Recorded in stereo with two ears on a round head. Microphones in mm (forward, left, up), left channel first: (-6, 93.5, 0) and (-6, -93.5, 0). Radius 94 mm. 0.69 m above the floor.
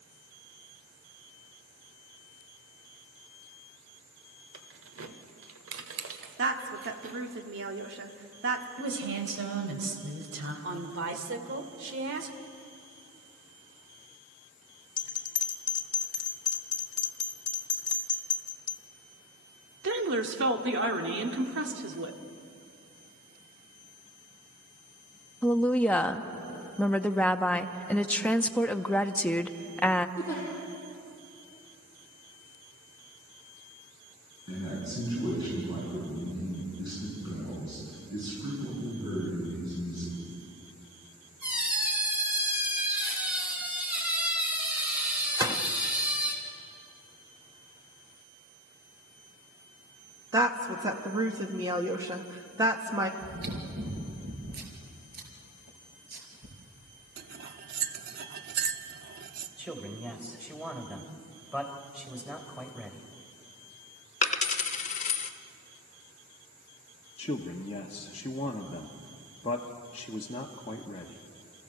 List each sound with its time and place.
4.5 s keys jangling: 60° right (ahead or behind), 1.5 m; by 7.2 s 40° right (ahead or behind), 2.5 m
6.4 s a woman speaking: 60° right (ahead or behind), 1.7 m
8.8 s a woman speaking: 60° right (ahead or behind), 3.5 m
10.6 s a woman speaking: 60° right (ahead or behind), 2 m
15.0 s a bell: 35° left (ahead or behind), 1.4 m
19.8 s a woman speaking: 60° right (ahead or behind), 1.7 m
25.4 s a woman speaking: 5° left (ahead or behind), 0.6 m
30.2 s a giggle: 15° left (ahead or behind), 7 m
34.5 s a man speaking: 20° right (ahead or behind), 7.5 m
41.4 s a squeak: 5° right (ahead or behind), 2.5 m
45.3 s a gunshot: 15° right (ahead or behind), 1.1 m
50.3 s a woman speaking: 15° right (ahead or behind), 1.1 m
53.2 s chewing: 50° right (ahead or behind), 4.5 m
57.2 s cutlery clinking: 50° right (ahead or behind), 0.9 m
59.6 s a man speaking: 5° right (ahead or behind), 3 m
64.2 s a dropped coin: 35° left (ahead or behind), 0.9 m
67.2 s a man speaking: 30° left (ahead or behind), 1.0 m